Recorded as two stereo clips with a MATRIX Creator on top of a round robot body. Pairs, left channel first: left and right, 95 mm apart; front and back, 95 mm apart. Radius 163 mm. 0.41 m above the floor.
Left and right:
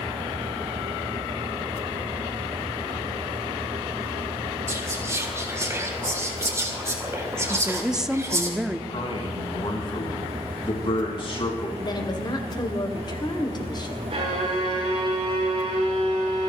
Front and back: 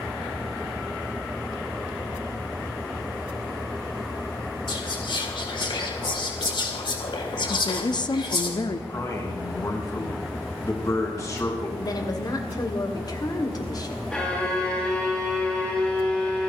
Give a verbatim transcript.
There is something very crying mournfully. The birds circled. Then it was not till your return to the ship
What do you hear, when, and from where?
4.7 s whispering: 30° right, 2 m
7.5 s a woman speaking: 10° right, 0.9 m
8.9 s a man speaking: 55° left, 4 m
11.8 s a woman speaking: 45° left, 2.0 m
14.1 s a violin: 85° right, 5.5 m